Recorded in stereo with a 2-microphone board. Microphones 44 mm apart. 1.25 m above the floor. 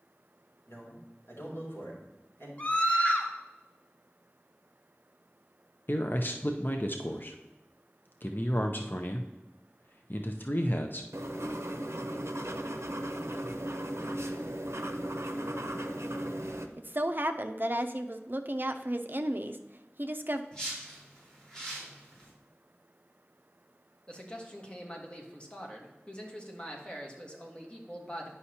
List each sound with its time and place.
0.7 s a man speaking: 60° left (ahead or behind), 3 m
2.6 s a scream: 30° left (ahead or behind), 1.1 m
5.9 s a man speaking: 45° left (ahead or behind), 0.5 m
11.1 s writing: 75° right (ahead or behind), 0.6 m
16.8 s a woman speaking: 45° right (ahead or behind), 0.5 m
20.5 s a whoosh: 15° left (ahead or behind), 3 m
24.1 s a man speaking: 25° left (ahead or behind), 1.4 m